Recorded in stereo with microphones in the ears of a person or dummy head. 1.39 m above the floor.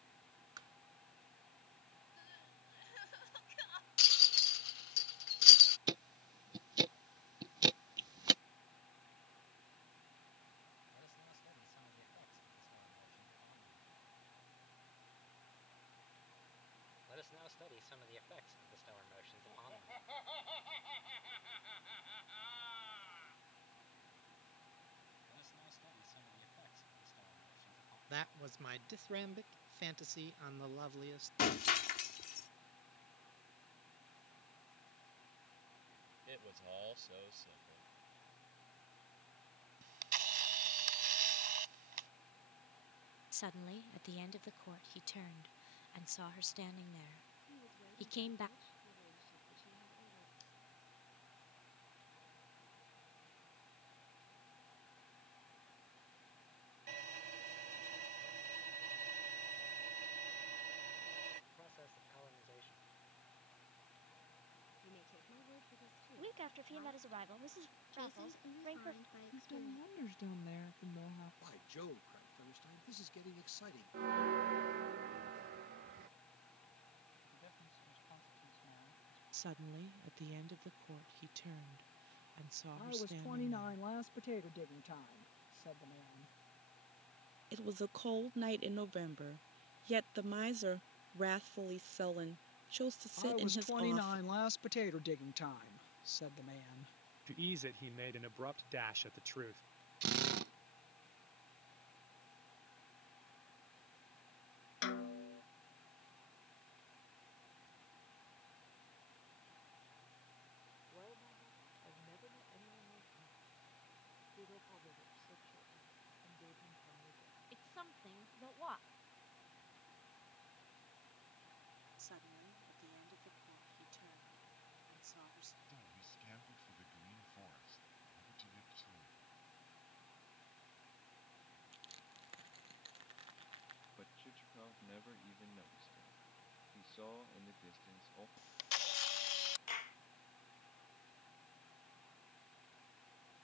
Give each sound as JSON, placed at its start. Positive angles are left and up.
{"t": 0.6, "sound": "a crack", "side_deg": -25}
{"t": 2.2, "sound": "crying", "side_deg": 50}
{"t": 4.0, "sound": "a rattle", "side_deg": 60}
{"t": 5.9, "sound": "ticking", "side_deg": -20}
{"t": 10.9, "sound": "a man speaking", "side_deg": 90}
{"t": 17.1, "sound": "a man speaking", "side_deg": 0}
{"t": 19.5, "sound": "laughter", "side_deg": 0}
{"t": 25.3, "sound": "a man speaking", "side_deg": 20}
{"t": 28.1, "sound": "a man speaking", "side_deg": -60}
{"t": 31.4, "sound": "breaking glass", "side_deg": 45}
{"t": 36.3, "sound": "a man speaking", "side_deg": -45}
{"t": 39.8, "sound": "a camera shutter", "side_deg": -45}
{"t": 43.3, "sound": "a woman speaking", "side_deg": 70}
{"t": 47.5, "sound": "a woman speaking", "side_deg": 55}
{"t": 50.4, "sound": "scissors", "side_deg": 70}
{"t": 56.9, "sound": "a violin", "side_deg": -40}
{"t": 61.5, "sound": "a man speaking", "side_deg": 10}
{"t": 64.8, "sound": "a woman speaking", "side_deg": 30}
{"t": 66.2, "sound": "a woman speaking", "side_deg": -35}
{"t": 67.9, "sound": "a woman speaking", "side_deg": 85}
{"t": 69.3, "sound": "a woman speaking", "side_deg": 50}
{"t": 71.4, "sound": "a man speaking", "side_deg": 75}
{"t": 73.9, "sound": "a bell", "side_deg": -50}
{"t": 77.2, "sound": "a man speaking", "side_deg": 30}
{"t": 79.3, "sound": "a woman speaking", "side_deg": -55}
{"t": 82.8, "sound": "a woman speaking", "side_deg": 35}
{"t": 87.5, "sound": "a woman speaking", "side_deg": -35}
{"t": 93.2, "sound": "a woman speaking", "side_deg": 60}
{"t": 97.3, "sound": "a man speaking", "side_deg": -15}
{"t": 100.0, "sound": "a drill", "side_deg": -55}
{"t": 104.8, "sound": "a snare drum", "side_deg": 60}
{"t": 110.9, "sound": "a woman speaking", "side_deg": 0}
{"t": 117.5, "sound": "a woman speaking", "side_deg": -5}
{"t": 122.0, "sound": "a woman speaking", "side_deg": -80}
{"t": 125.7, "sound": "a man speaking", "side_deg": 10}
{"t": 131.7, "sound": "crushing", "side_deg": -30}
{"t": 134.0, "sound": "a man speaking", "side_deg": 0}
{"t": 138.4, "sound": "a camera shutter", "side_deg": 85}
{"t": 139.7, "sound": "a clap", "side_deg": 35}